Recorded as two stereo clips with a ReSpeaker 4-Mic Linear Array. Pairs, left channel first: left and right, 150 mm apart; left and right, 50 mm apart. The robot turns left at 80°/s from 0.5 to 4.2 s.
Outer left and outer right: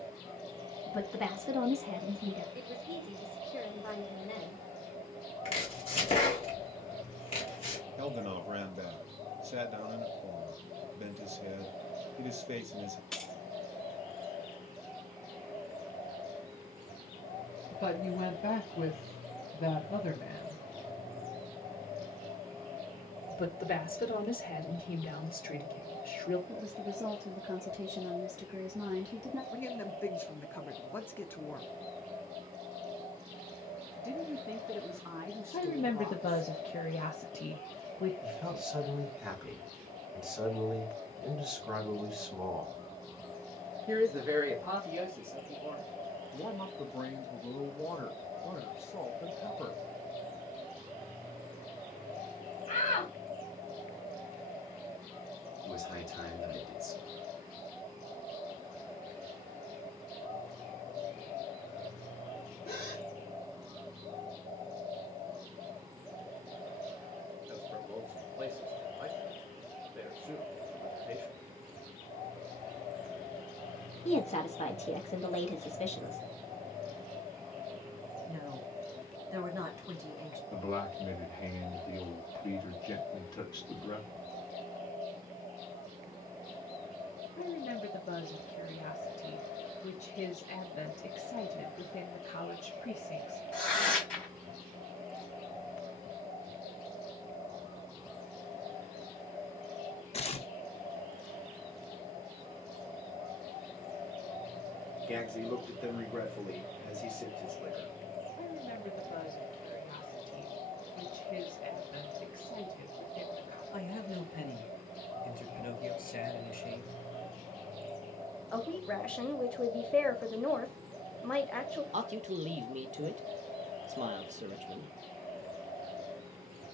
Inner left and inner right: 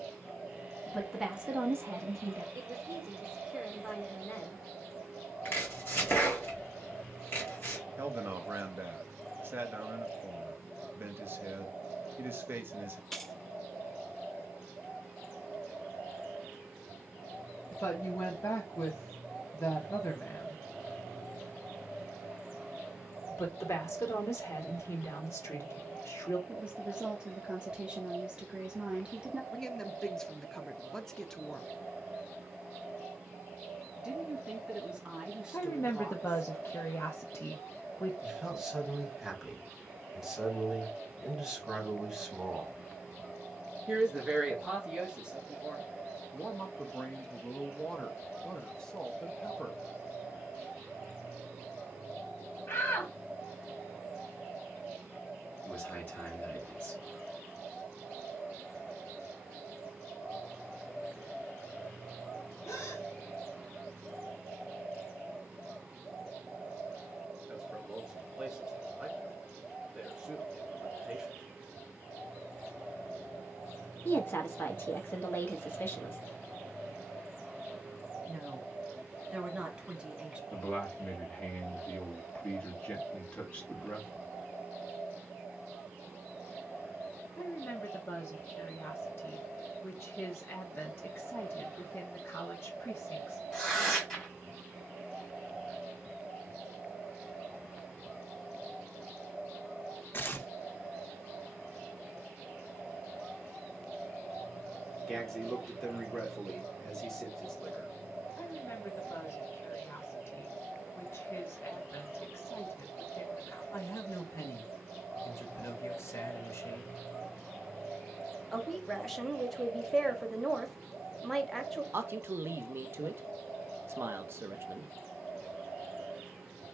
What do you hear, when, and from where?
0.9 s a woman speaking: 25° left, 1.2 m; by 2.5 s 100° right, 1.2 m
2.5 s a woman speaking: 85° right, 1.9 m; by 4.6 s 145° left, 1.9 m
5.5 s chopping: 40° left (ahead or behind), 1.8 m
8.0 s a man speaking: 45° right (ahead or behind), 0.8 m
13.1 s keys jangling: 5° left (ahead or behind), 0.7 m
17.7 s a woman speaking: 65° left (ahead or behind), 0.9 m
23.3 s a woman speaking: 65° left (ahead or behind), 1.3 m
26.5 s a woman speaking: 15° right (ahead or behind), 2 m
29.5 s a woman speaking: 15° left (ahead or behind), 0.5 m
34.0 s a woman speaking: 15° right (ahead or behind), 1.6 m
35.5 s a woman speaking: 50° left (ahead or behind), 0.7 m
38.2 s a man speaking: 5° right (ahead or behind), 2.5 m
43.9 s a woman speaking: 15° right (ahead or behind), 1.9 m
46.3 s a man speaking: 15° left (ahead or behind), 1.0 m
52.7 s a shout: 45° left (ahead or behind), 2.0 m
55.6 s a man speaking: 20° left (ahead or behind), 1.6 m
62.6 s a gasp: 70° left (ahead or behind), 1.2 m
67.5 s a man speaking: 10° right (ahead or behind), 1.5 m
74.0 s a woman speaking: 45° left (ahead or behind), 1.3 m
78.3 s a woman speaking: 20° right (ahead or behind), 1.6 m
80.5 s a man speaking: 25° left (ahead or behind), 1.8 m
87.4 s a woman speaking: 45° left (ahead or behind), 0.8 m
93.5 s tearing paper: 5° left (ahead or behind), 2.5 m
100.1 s tearing paper: 40° left (ahead or behind), 0.5 m
105.1 s a man speaking: 5° left (ahead or behind), 1.5 m
108.4 s a woman speaking: 55° left (ahead or behind), 1.4 m
113.7 s a man speaking: 60° left (ahead or behind), 1.0 m
118.5 s a woman speaking: 5° left (ahead or behind), 0.9 m
121.9 s a man speaking: 50° right (ahead or behind), 0.6 m